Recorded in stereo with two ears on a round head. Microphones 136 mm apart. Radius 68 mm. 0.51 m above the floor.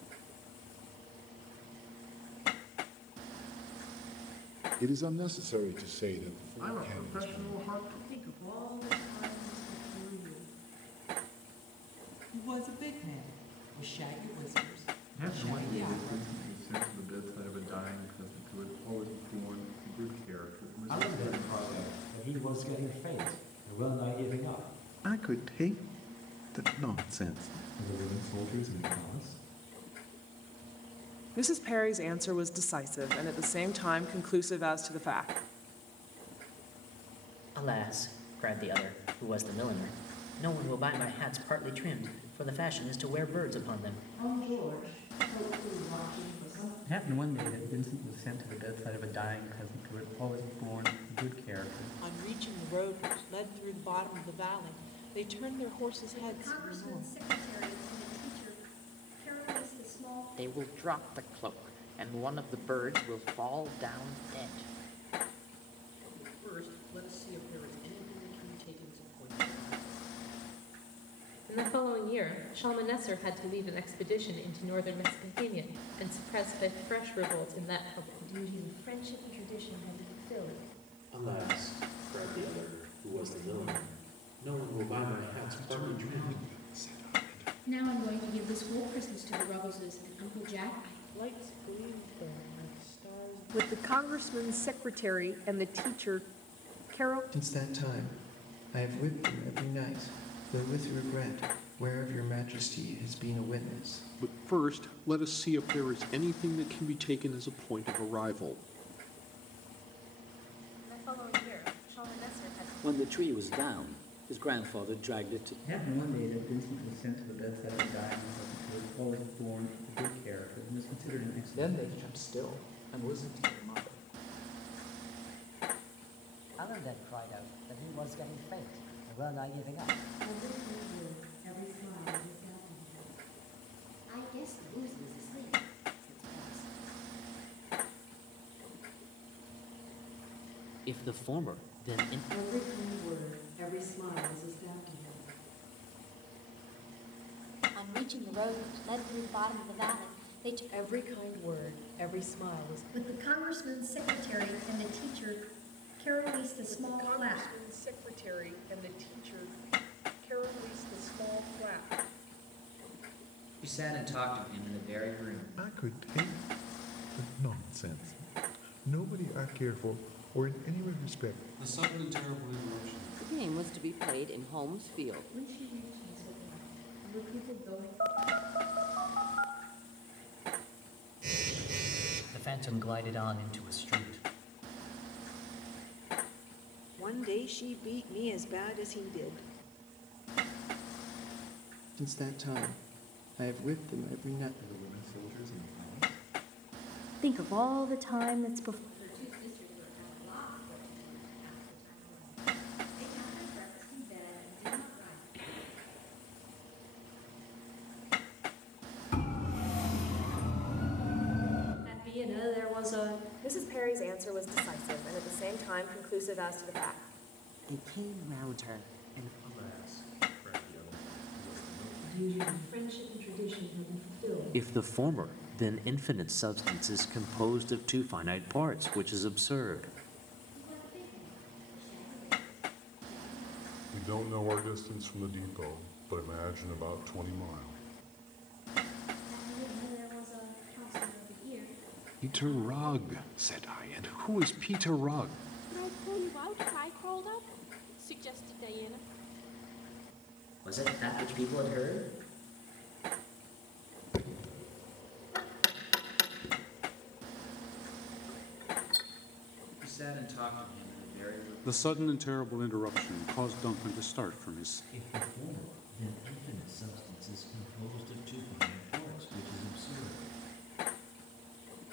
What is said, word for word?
It is unnecessary to say that the four I'm a professional harper. Think of all the times before you. He was a big man with shaggy whiskers. That's one of the things he sent to the bedside of a dying cousin who had always borne good care of Mister I looked at him for a while, and he was getting faint and well nigh giving up. I could take the nonsense. Are there women soldiers in the palace? Missus Perry's answer was decisive and at the same time conclusive as to the fact. Alas, cried the other, who was the milliner, no one will buy my hats partly trimmed, for the fashion is to wear birds upon them. Oh, George. It happened one day that Vincent was sent to the bedside of a dying cousin who had always borne good care of him. On reaching the road which led through the bottom of the valley, they turned their horses' heads. The congressman's secretary and the teacher paralyzed the small... They will drop the cloak, and one of the birds will fall down dead. First, let us see if there is anything that can be taken as a point. In the following year, Shalmaneser had to lead an expedition into northern Mesopotamia and suppress a fresh revolt in that public. Duties of friendship and tradition had to be fulfilled. Alas, cried the other, who was the milliner, no one will buy my hats partly trimmed. Now I'm going to give this whole Christmas to the Ruggleses and Uncle Jack. Lights gleamed there like stars. With the congressman's secretary and the teacher, Carol. Since that time, I have whipped you every night, though with regret, whereof your majesty has been a witness. But first, let us see if there is anything that can be taken as a point of arrival. The following year, Shalmaneser had... When the tree was down, his grandfather dragged it to... It happened one day that Vincent was sent to the bedside of a dying cousin who was always born with good care of and was considered an excellent... Then they kept still and listened to their mother. Alan then cried out that he was getting faint and well nigh giving up. I guess Lucy was asleep, said Thomas. If the former, then in every clean word, every smile was as that to him. On reaching the road which led through the bottom of the valley, they took every kind word, every smile was. With the congressman's secretary and the teacher, Carol released a small flap. The congressman's secretary and the teacher, Carol released a small flap. She sat and talked to him in the very room. I could take the nonsense. Nobody I cared for, or in any way respect. The sudden and terrible interruption. The game was to be played in Holmes Field. When she reached his and repeated going. The phantom glided on into a street. One day she beat me as bad as he did. Since that time, I have whipped them every night. The women soldiers in the palace. Think of all the time that's before. Her two sisters were at a loss for it to do after the time was. They got their breakfast in bed and did not rise. At Vienna, there was a... Missus Perry's answer was decisive and at the same time conclusive as to the fact. They came round her and... Alas, duty of friendship and tradition have been fulfilled. If the former, then infinite substance is composed of two finite parts, which is absurd. We don't know our distance from the depot, but imagine about twenty miles. Peter Rugg, said I, and who is Peter Rugg? Can I pull you out if I crawled up? Suggested Diana. Was it that which people had heard? He sat and talked to him in the very room. The sudden and terrible interruption caused Duncan to start from his... If the former, then infinite substance is composed of two finite parts, which is absurd.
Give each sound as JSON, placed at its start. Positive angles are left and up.
{"t": 4.8, "sound": "a man speaking", "side_deg": -15, "distance_m": 0.7}
{"t": 6.6, "sound": "a man speaking", "side_deg": -5, "distance_m": 6.0}
{"t": 8.1, "sound": "a woman speaking", "side_deg": 80, "distance_m": 6.5}
{"t": 12.3, "sound": "a woman speaking", "side_deg": 45, "distance_m": 4.0}
{"t": 15.2, "sound": "a man speaking", "side_deg": -5, "distance_m": 5.5}
{"t": 20.9, "sound": "a man speaking", "side_deg": 60, "distance_m": 5.5}
{"t": 25.0, "sound": "a man speaking", "side_deg": -5, "distance_m": 1.1}
{"t": 27.8, "sound": "a man speaking", "side_deg": 50, "distance_m": 4.0}
{"t": 31.4, "sound": "a woman speaking", "side_deg": 0, "distance_m": 0.9}
{"t": 37.5, "sound": "a man speaking", "side_deg": 50, "distance_m": 2.5}
{"t": 44.2, "sound": "a woman speaking", "side_deg": 50, "distance_m": 7.0}
{"t": 46.9, "sound": "a man speaking", "side_deg": 10, "distance_m": 3.0}
{"t": 52.0, "sound": "a woman speaking", "side_deg": 45, "distance_m": 1.8}
{"t": 56.1, "sound": "a woman speaking", "side_deg": 55, "distance_m": 6.0}
{"t": 60.4, "sound": "a man speaking", "side_deg": -10, "distance_m": 1.3}
{"t": 66.2, "sound": "a man speaking", "side_deg": 40, "distance_m": 5.5}
{"t": 71.5, "sound": "a woman speaking", "side_deg": 65, "distance_m": 1.5}
{"t": 78.2, "sound": "a woman speaking", "side_deg": 70, "distance_m": 3.0}
{"t": 81.1, "sound": "a man speaking", "side_deg": -30, "distance_m": 9.5}
{"t": 85.6, "sound": "a man speaking", "side_deg": 80, "distance_m": 4.0}
{"t": 87.7, "sound": "a woman speaking", "side_deg": 70, "distance_m": 9.5}
{"t": 91.1, "sound": "a woman speaking", "side_deg": 60, "distance_m": 1.6}
{"t": 93.5, "sound": "a woman speaking", "side_deg": -15, "distance_m": 0.8}
{"t": 97.3, "sound": "a man speaking", "side_deg": 55, "distance_m": 2.0}
{"t": 104.2, "sound": "a man speaking", "side_deg": 0, "distance_m": 0.7}
{"t": 110.8, "sound": "a woman speaking", "side_deg": 20, "distance_m": 3.5}
{"t": 112.8, "sound": "a man speaking", "side_deg": -20, "distance_m": 1.1}
{"t": 115.6, "sound": "a man speaking", "side_deg": 70, "distance_m": 7.5}
{"t": 121.6, "sound": "a woman speaking", "side_deg": 35, "distance_m": 1.5}
{"t": 126.6, "sound": "a man speaking", "side_deg": 25, "distance_m": 2.5}
{"t": 130.2, "sound": "a woman speaking", "side_deg": 85, "distance_m": 6.5}
{"t": 134.1, "sound": "a woman speaking", "side_deg": 80, "distance_m": 8.0}
{"t": 140.9, "sound": "a man speaking", "side_deg": 35, "distance_m": 1.0}
{"t": 142.3, "sound": "a woman speaking", "side_deg": 45, "distance_m": 7.0}
{"t": 147.8, "sound": "a woman speaking", "side_deg": -30, "distance_m": 1.6}
{"t": 150.7, "sound": "a woman speaking", "side_deg": 55, "distance_m": 2.5}
{"t": 152.9, "sound": "a woman speaking", "side_deg": -55, "distance_m": 4.0}
{"t": 156.7, "sound": "a woman speaking", "side_deg": -55, "distance_m": 2.0}
{"t": 163.6, "sound": "a man speaking", "side_deg": -5, "distance_m": 6.5}
{"t": 165.6, "sound": "a man speaking", "side_deg": 55, "distance_m": 1.7}
{"t": 171.6, "sound": "a man speaking", "side_deg": -35, "distance_m": 5.0}
{"t": 173.2, "sound": "a woman speaking", "side_deg": -35, "distance_m": 0.8}
{"t": 175.3, "sound": "a woman speaking", "side_deg": -20, "distance_m": 7.5}
{"t": 178.0, "sound": "a phone buzzing", "side_deg": -65, "distance_m": 2.0}
{"t": 182.3, "sound": "a man speaking", "side_deg": 20, "distance_m": 2.5}
{"t": 187.0, "sound": "a woman speaking", "side_deg": 45, "distance_m": 1.3}
{"t": 192.0, "sound": "a man speaking", "side_deg": -30, "distance_m": 0.8}
{"t": 194.6, "sound": "a man speaking", "side_deg": 80, "distance_m": 4.0}
{"t": 197.2, "sound": "a woman speaking", "side_deg": -15, "distance_m": 1.0}
{"t": 198.9, "sound": "a woman speaking", "side_deg": 45, "distance_m": 8.0}
{"t": 205.3, "sound": "a gunshot", "side_deg": 65, "distance_m": 7.5}
{"t": 209.1, "sound": "a siren", "side_deg": 55, "distance_m": 5.5}
{"t": 211.8, "sound": "a woman speaking", "side_deg": 0, "distance_m": 6.5}
{"t": 213.4, "sound": "a woman speaking", "side_deg": 15, "distance_m": 2.0}
{"t": 217.7, "sound": "a woman speaking", "side_deg": -25, "distance_m": 0.8}
{"t": 219.4, "sound": "a man speaking", "side_deg": 40, "distance_m": 6.5}
{"t": 222.0, "sound": "a woman speaking", "side_deg": -45, "distance_m": 4.5}
{"t": 224.5, "sound": "a man speaking", "side_deg": -20, "distance_m": 0.7}
{"t": 230.6, "sound": "a woman speaking", "side_deg": 50, "distance_m": 7.5}
{"t": 233.9, "sound": "a man speaking", "side_deg": -30, "distance_m": 1.3}
{"t": 239.3, "sound": "a woman speaking", "side_deg": -20, "distance_m": 6.5}
{"t": 242.2, "sound": "a man speaking", "side_deg": -10, "distance_m": 0.7}
{"t": 245.7, "sound": "a woman speaking", "side_deg": 25, "distance_m": 1.1}
{"t": 250.7, "sound": "a man speaking", "side_deg": 75, "distance_m": 8.5}
{"t": 254.1, "sound": "knocking", "side_deg": 20, "distance_m": 1.3}
{"t": 259.8, "sound": "a man speaking", "side_deg": 80, "distance_m": 7.5}
{"t": 261.6, "sound": "a man speaking", "side_deg": 20, "distance_m": 0.6}
{"t": 264.9, "sound": "a man speaking", "side_deg": 40, "distance_m": 7.0}